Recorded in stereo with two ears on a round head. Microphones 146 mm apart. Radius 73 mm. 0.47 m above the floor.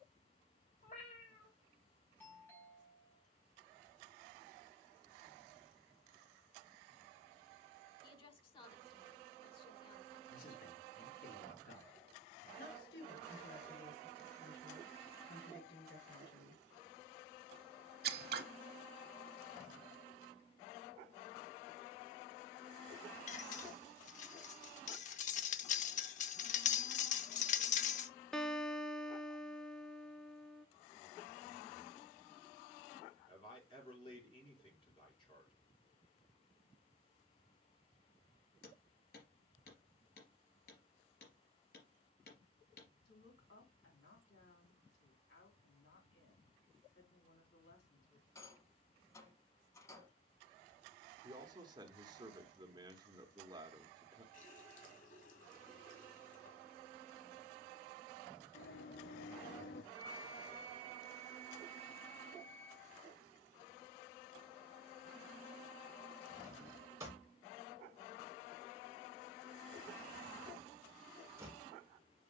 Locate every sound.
0.8 s a cat meowing: 50° left (ahead or behind), 5 m
2.2 s a doorbell: 15° left (ahead or behind), 4.5 m
8.0 s a woman speaking: 30° left (ahead or behind), 1.2 m
10.3 s a man speaking: 55° left (ahead or behind), 6 m
12.6 s a woman speaking: 75° left (ahead or behind), 4.5 m
18.0 s scissors: 65° right (ahead or behind), 1.0 m
23.3 s cutlery clinking: 45° left (ahead or behind), 0.6 m
28.3 s a guitar: 5° left (ahead or behind), 0.5 m
33.3 s a man speaking: 30° left (ahead or behind), 4.5 m
38.6 s hammering: 65° left (ahead or behind), 3.5 m
43.0 s a woman speaking: 75° left (ahead or behind), 3 m
48.4 s a rattle: 20° left (ahead or behind), 1.0 m
51.2 s a man speaking: 25° right (ahead or behind), 1.3 m
54.3 s a running tap: 55° left (ahead or behind), 2.5 m
58.5 s running footsteps: 70° left (ahead or behind), 3.5 m
59.9 s a flute: 30° left (ahead or behind), 3 m
66.3 s a drawer: 15° right (ahead or behind), 3 m